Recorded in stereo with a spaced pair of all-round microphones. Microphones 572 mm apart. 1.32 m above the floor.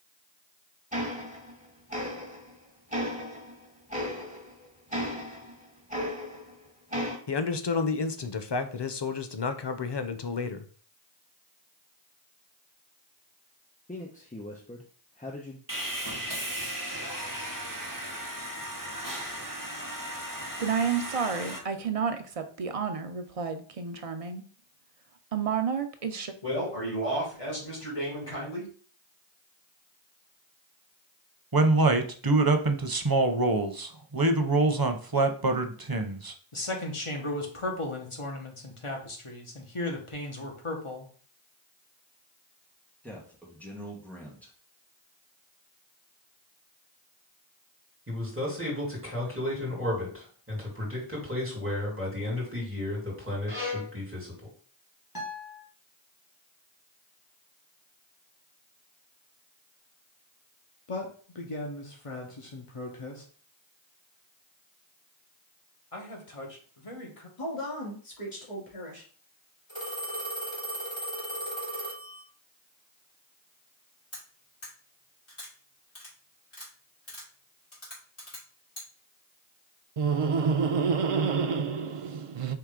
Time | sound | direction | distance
0.9 | ticking | 15° right (ahead or behind) | 1.1 m
7.3 | a man speaking | 50° left (ahead or behind) | 0.6 m
13.9 | a man speaking | 15° left (ahead or behind) | 0.6 m
15.7 | sawing | 35° right (ahead or behind) | 1.0 m
20.6 | a woman speaking | 85° right | 0.7 m
26.4 | a man speaking | 75° left (ahead or behind) | 2.5 m
31.5 | a man speaking | 40° right (ahead or behind) | 0.6 m
36.5 | a man speaking | 60° left (ahead or behind) | 1.2 m
43.0 | a man speaking | 5° left (ahead or behind) | 1.3 m
48.1 | a man speaking | 20° right (ahead or behind) | 2.5 m
53.5 | a violin | 20° right (ahead or behind) | 1.5 m
55.1 | a guitar | 40° left (ahead or behind) | 1.7 m
60.9 | a man speaking | 65° left (ahead or behind) | 0.9 m
65.9 | a man speaking | 75° left (ahead or behind) | 1.3 m
67.4 | a woman speaking | 75° left (ahead or behind) | 2.5 m
69.7 | a phone ringing | 60° left (ahead or behind) | 3.5 m
74.1 | cutlery clinking | 60° left (ahead or behind) | 2.5 m
80.0 | laughter | 70° right (ahead or behind) | 0.6 m